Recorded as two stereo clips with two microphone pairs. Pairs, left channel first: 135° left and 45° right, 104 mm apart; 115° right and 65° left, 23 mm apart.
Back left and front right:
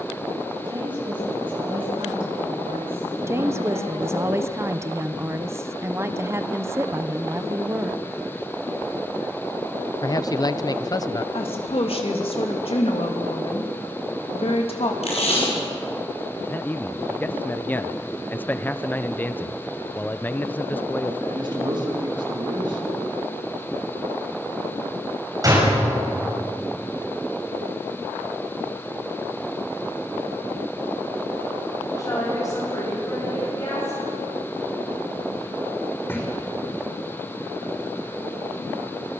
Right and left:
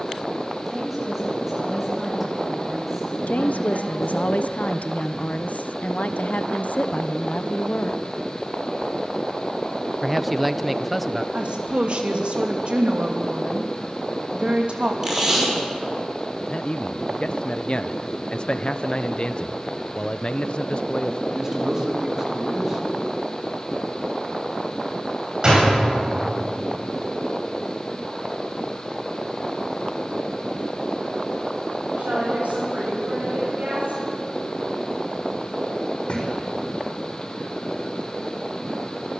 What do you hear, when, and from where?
0.7 s a woman speaking: 5° right, 8.5 m; by 4.3 s 15° right, 7 m
3.3 s a woman speaking: 110° right, 1.0 m
10.0 s a man speaking: 165° left, 0.6 m
11.3 s a woman speaking: 110° left, 2.5 m
15.0 s tape being pulled: 140° left, 5.5 m
16.5 s a man speaking: 150° right, 0.7 m
21.3 s a man speaking: straight ahead, 3.5 m
25.4 s a door slam: 10° left, 8 m
32.0 s a woman speaking: 80° left, 9 m
36.1 s a thud: 155° right, 5.5 m